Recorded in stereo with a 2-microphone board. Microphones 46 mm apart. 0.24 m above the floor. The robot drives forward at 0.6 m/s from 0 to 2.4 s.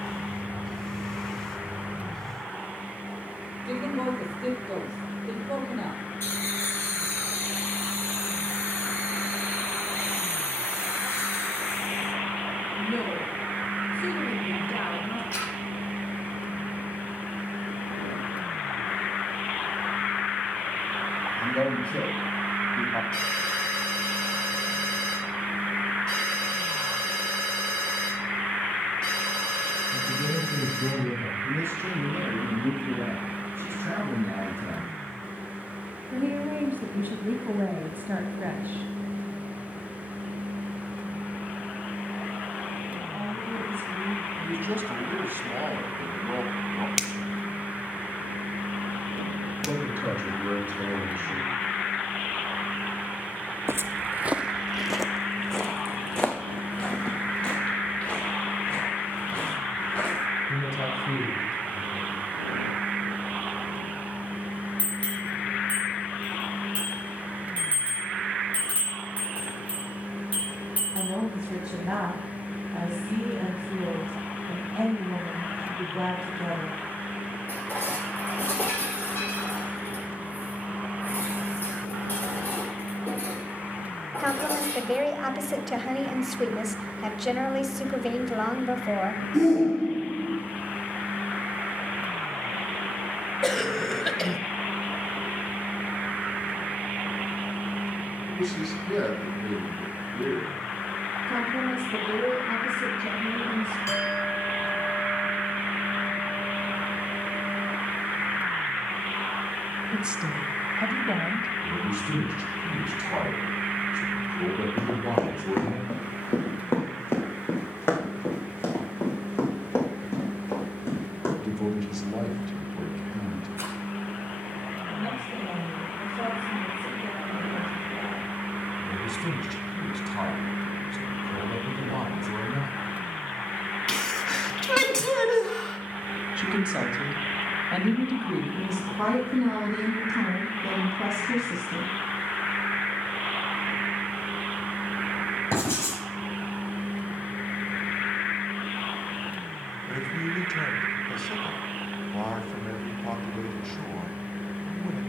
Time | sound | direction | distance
3.6 | a man speaking | centre (ahead or behind) | 7 m
6.2 | laughter | 55° left (ahead or behind) | 1.9 m
12.8 | a woman speaking | 40° left (ahead or behind) | 2.5 m
15.3 | a splash | 55° left (ahead or behind) | 4 m
21.4 | a man speaking | 25° left (ahead or behind) | 1.5 m
23.1 | a ringtone | 20° left (ahead or behind) | 7 m
29.9 | a man speaking | 40° left (ahead or behind) | 2.5 m
31.4 | a man speaking | 55° right (ahead or behind) | 3 m
36.1 | a woman speaking | 40° right (ahead or behind) | 1.2 m
43.0 | a woman speaking | 50° right (ahead or behind) | 2.5 m
44.4 | a man speaking | 45° right (ahead or behind) | 1.3 m
47.0 | a finger snap | 5° right (ahead or behind) | 1.1 m
49.5 | a man speaking | 35° right (ahead or behind) | 3.5 m
53.7 | footsteps | 60° right (ahead or behind) | 0.5 m
60.5 | a man speaking | 65° left (ahead or behind) | 3 m
64.8 | a bell | 30° left (ahead or behind) | 4.5 m
71.0 | a woman speaking | 20° right (ahead or behind) | 1.8 m
77.5 | dishes clattering | 45° left (ahead or behind) | 6.5 m
84.2 | a woman speaking | 5° right (ahead or behind) | 1.0 m
89.3 | a shout | 5° left (ahead or behind) | 6.5 m
93.4 | a cough | 5° left (ahead or behind) | 0.9 m
98.2 | a man speaking | 5° left (ahead or behind) | 3 m
101.3 | a woman speaking | 30° left (ahead or behind) | 6 m
103.9 | a clink | 75° left (ahead or behind) | 3.5 m
109.9 | a woman speaking | 20° right (ahead or behind) | 1.0 m
111.6 | a man speaking | 25° right (ahead or behind) | 3 m
114.8 | running footsteps | 45° left (ahead or behind) | 1.7 m
121.4 | a man speaking | 10° right (ahead or behind) | 1.7 m
123.6 | a rattle | 60° right (ahead or behind) | 3.5 m
124.9 | a woman speaking | 40° left (ahead or behind) | 5 m
128.8 | a man speaking | 5° left (ahead or behind) | 2 m
133.9 | a sneeze | 15° left (ahead or behind) | 1.7 m
136.4 | a woman speaking | 25° right (ahead or behind) | 1.3 m
138.5 | a woman speaking | 5° right (ahead or behind) | 1.8 m
145.5 | writing | 60° left (ahead or behind) | 5.5 m
149.9 | a man speaking | 10° left (ahead or behind) | 1.0 m